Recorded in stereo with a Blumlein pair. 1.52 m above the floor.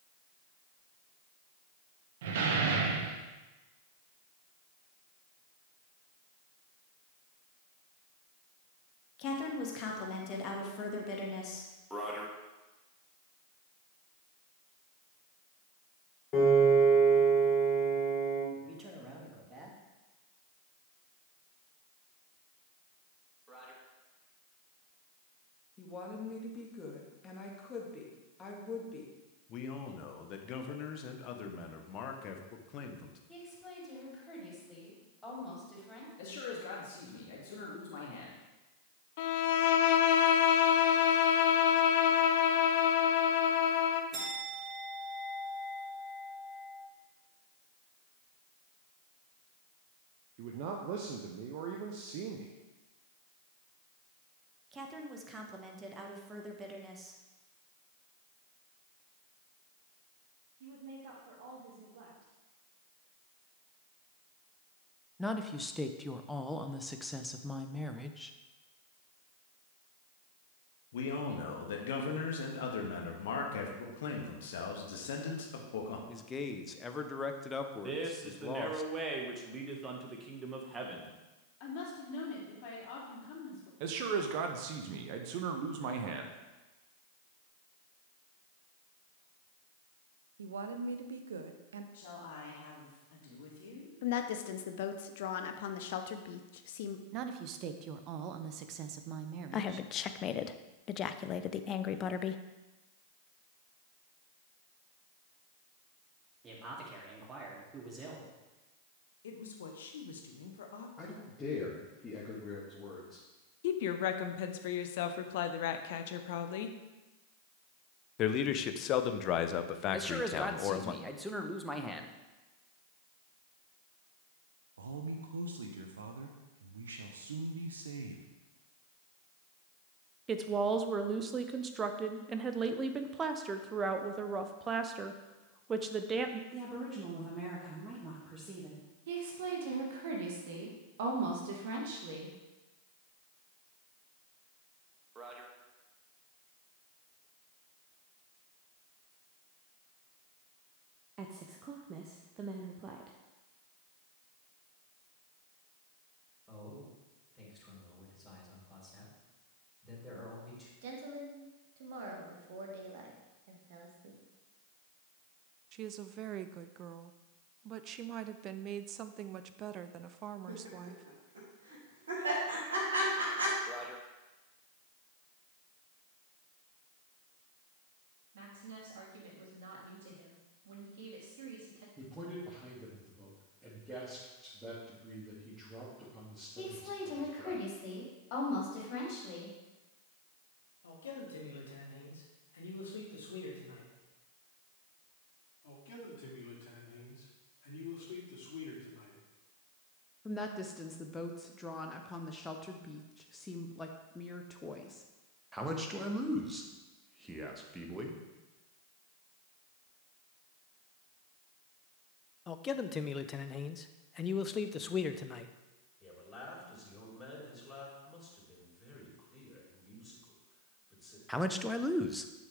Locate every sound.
2.2 s a door slam: 55° right, 1.0 m
9.2 s a woman speaking: 35° left, 2 m
11.9 s a man speaking: 5° right, 2.5 m
16.3 s a piano: 30° left, 3 m
18.6 s a man speaking: 20° right, 2.5 m
23.5 s a man speaking: 10° right, 3.5 m
25.8 s a woman speaking: 20° left, 2.5 m
29.5 s a man speaking: 35° left, 1.3 m
33.3 s a woman speaking: 5° left, 4.5 m
36.2 s a man speaking: 50° left, 3 m
39.2 s a violin: 50° left, 0.7 m
44.1 s a bell: 25° right, 3 m
50.4 s a man speaking: 45° right, 0.9 m
54.7 s a woman speaking: 20° right, 1.6 m
60.6 s a woman speaking: 50° right, 2.5 m
65.2 s a woman speaking: 5° left, 0.9 m
70.9 s a man speaking: 60° left, 1.6 m
76.1 s a man speaking: 20° left, 1.0 m
77.8 s a man speaking: 20° right, 1.7 m
81.6 s a woman speaking: 45° left, 3 m
83.8 s a man speaking: 45° right, 1.0 m
90.4 s a woman speaking: 65° right, 0.8 m
91.9 s a woman speaking: 55° left, 3 m
94.0 s a woman speaking: 55° left, 0.9 m
97.1 s a woman speaking: 40° right, 0.8 m
99.5 s a woman speaking: 30° left, 0.6 m
106.4 s a man speaking: 20° right, 3 m
109.2 s a woman speaking: 65° left, 1.4 m
111.0 s a man speaking: 20° left, 2.5 m
113.6 s a woman speaking: 55° left, 0.9 m
118.2 s a man speaking: 35° left, 0.8 m
119.9 s a man speaking: straight ahead, 1.0 m
124.8 s a man speaking: 70° right, 0.9 m
130.3 s a woman speaking: 20° right, 0.7 m
136.5 s a woman speaking: 15° right, 2.5 m
139.1 s a woman speaking: 55° right, 1.8 m
145.2 s a man speaking: 20° right, 1.7 m
151.2 s a woman speaking: 25° right, 0.9 m
156.5 s a man speaking: 5° right, 4.5 m
160.8 s a woman speaking: 55° right, 1.8 m
165.7 s a woman speaking: 35° right, 0.6 m
170.5 s laughter: 65° right, 3 m
173.7 s a man speaking: 5° left, 0.9 m
178.3 s a woman speaking: 55° right, 3.5 m
182.0 s a man speaking: 5° right, 2.5 m
186.6 s a woman speaking: 45° left, 3.5 m
190.8 s a man speaking: 70° left, 2 m
195.6 s a man speaking: 55° left, 3 m
200.2 s a woman speaking: 10° left, 0.9 m
205.5 s a man speaking: 10° right, 1.5 m
212.5 s a man speaking: 20° left, 0.7 m
216.0 s a man speaking: 10° left, 4.5 m
221.3 s a man speaking: straight ahead, 0.8 m